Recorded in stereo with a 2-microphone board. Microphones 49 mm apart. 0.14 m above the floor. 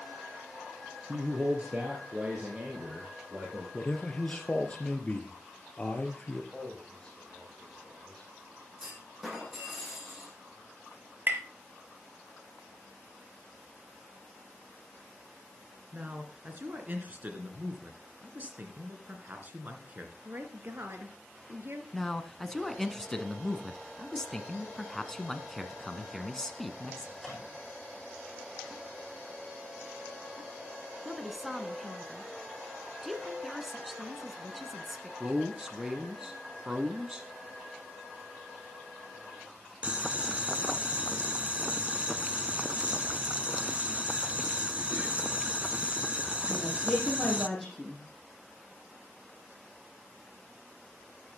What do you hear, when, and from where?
1.1 s a man speaking: 30° right (ahead or behind), 2 m; by 3.6 s 25° right (ahead or behind), 5 m
3.7 s a man speaking: 30° left (ahead or behind), 2.5 m
6.5 s a man speaking: 20° left (ahead or behind), 6 m
8.8 s a clunk: 5° right (ahead or behind), 4.5 m
11.3 s tapping: 35° right (ahead or behind), 1.9 m
15.9 s a man speaking: 35° right (ahead or behind), 2 m
20.2 s a woman speaking: 50° right (ahead or behind), 1.9 m
21.9 s a man speaking: 15° left (ahead or behind), 1.1 m
27.2 s a microwave: 5° left (ahead or behind), 8.5 m
31.1 s a woman speaking: 5° right (ahead or behind), 1.2 m
35.2 s a man speaking: 15° right (ahead or behind), 1.1 m
39.8 s boiling: 25° right (ahead or behind), 0.6 m
46.5 s a woman speaking: 5° left (ahead or behind), 6 m